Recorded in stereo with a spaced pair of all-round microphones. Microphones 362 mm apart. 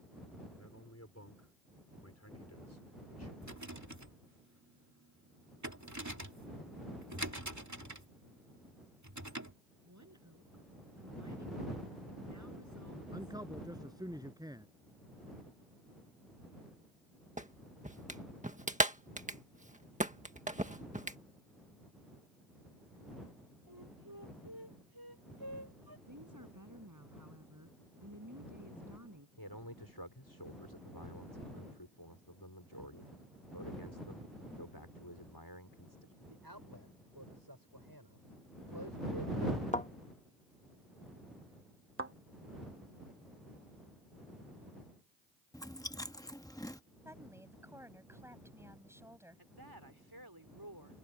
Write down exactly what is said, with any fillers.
not only a bunk, my tiny desk. One oak. Uncouple just as soon as you can. To shrug his shoulders at the violence and untruthfulness of the majority, vote against them, and go back to his admiring constituents. The outlet for the Susquehanna was... Suddenly, the coroner clapped me on the shoulder. At that, I fairly roared.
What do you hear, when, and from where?
0.6 s a man speaking: 45° left (ahead or behind)
3.4 s a rattle: 50° right (ahead or behind)
9.8 s a woman speaking: 50° right (ahead or behind)
13.1 s a man speaking: 10° right (ahead or behind)
17.4 s a clap: 20° right (ahead or behind)
23.7 s a flute: 80° right
26.1 s a woman speaking: 55° right (ahead or behind)
29.4 s a man speaking: 85° left
36.3 s a man speaking: 80° right
39.7 s a thud: 20° left (ahead or behind)
42.0 s a thud: 35° right (ahead or behind)
45.5 s chewing: 10° left (ahead or behind)
47.0 s a woman speaking: 5° right (ahead or behind)
49.4 s a woman speaking: 85° right